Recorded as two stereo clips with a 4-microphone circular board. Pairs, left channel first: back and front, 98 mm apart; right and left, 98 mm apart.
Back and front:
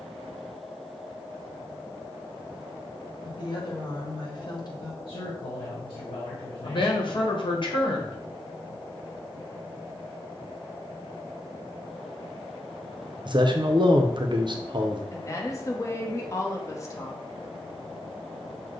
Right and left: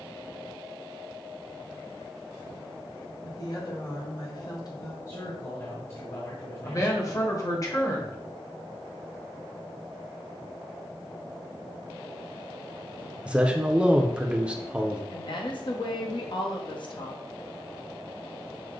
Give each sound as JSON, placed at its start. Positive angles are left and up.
{"t": 3.2, "sound": "a woman speaking", "azimuth_deg": -140, "distance_m": 1.3}
{"t": 5.1, "sound": "a man speaking", "azimuth_deg": -145, "distance_m": 1.3}
{"t": 6.6, "sound": "a woman speaking", "azimuth_deg": -145, "distance_m": 1.2}
{"t": 13.2, "sound": "a man speaking", "azimuth_deg": 15, "distance_m": 0.5}
{"t": 15.1, "sound": "a woman speaking", "azimuth_deg": -125, "distance_m": 0.9}